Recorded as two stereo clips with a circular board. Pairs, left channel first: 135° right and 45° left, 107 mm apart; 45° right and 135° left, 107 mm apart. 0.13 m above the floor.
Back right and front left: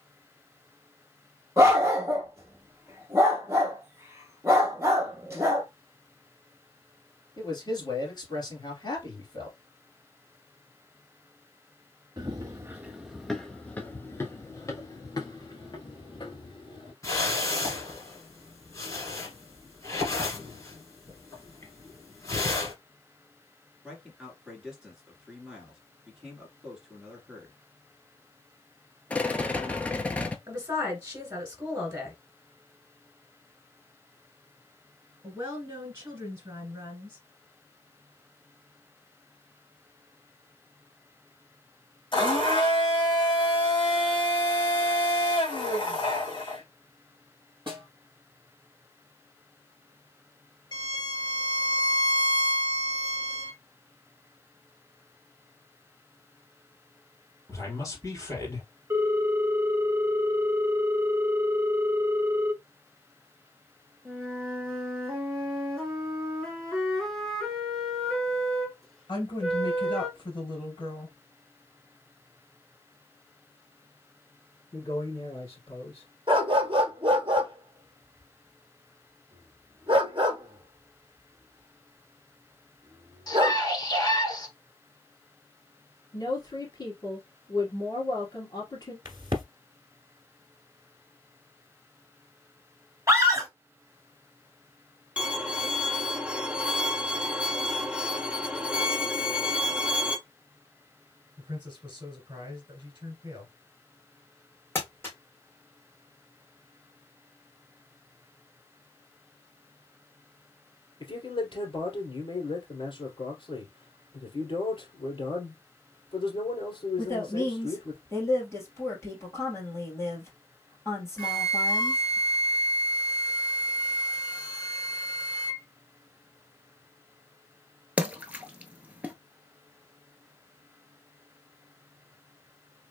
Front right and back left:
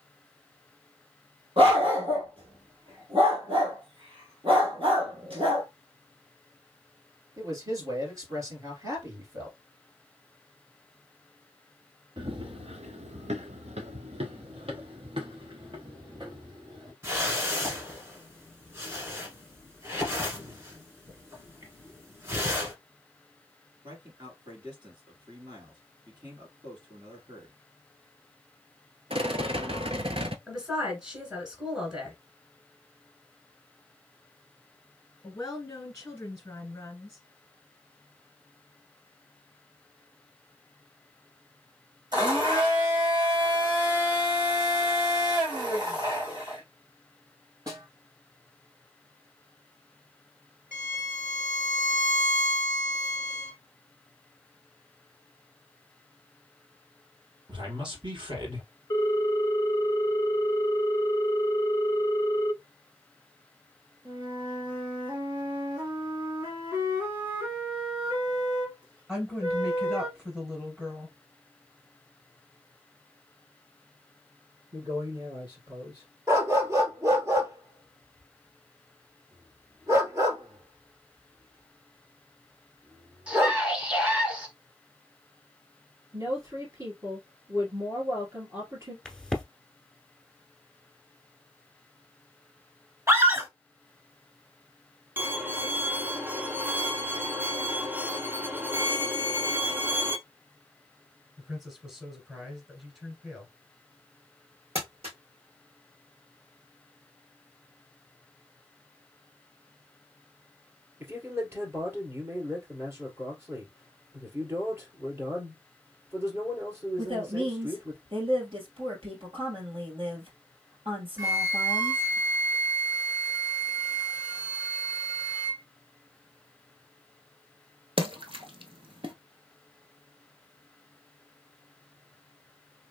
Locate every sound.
1.6 s a dog barking: 105° left, 1.3 m
7.4 s a man speaking: 175° right, 2.5 m
12.2 s running footsteps: 95° left, 0.8 m; by 16.9 s straight behind, 2.5 m
17.0 s a whoosh: 175° right, 1.8 m
23.8 s a man speaking: 125° left, 1.9 m
29.1 s a rattle: 150° left, 0.5 m
30.5 s a woman speaking: 65° left, 1.8 m
35.2 s a woman speaking: 10° left, 1.5 m
42.1 s a blender: straight behind, 2.5 m
47.7 s a snare drum: 85° left, 1.3 m
50.7 s a violin: 160° right, 2.5 m
57.5 s a man speaking: 170° left, 3 m
58.9 s a ringtone: 10° right, 0.7 m
64.0 s a flute: 135° left, 1.7 m
69.1 s a woman speaking: 145° right, 2.5 m
74.7 s a man speaking: 175° left, 1.8 m
76.3 s a dog barking: 75° left, 0.9 m
83.3 s a scream: 155° right, 1.3 m
86.1 s a woman speaking: 175° right, 2 m
89.0 s a crack: 35° left, 0.9 m
93.1 s a scream: 85° left, 1.5 m
95.2 s a violin: 105° left, 0.6 m
101.4 s a man speaking: 55° left, 1.5 m
104.8 s crumpling: 155° left, 2.0 m
111.0 s a man speaking: 165° right, 2 m
117.0 s a woman speaking: 165° left, 2.5 m
121.2 s a flute: straight behind, 2 m
128.0 s a splash: 120° left, 0.6 m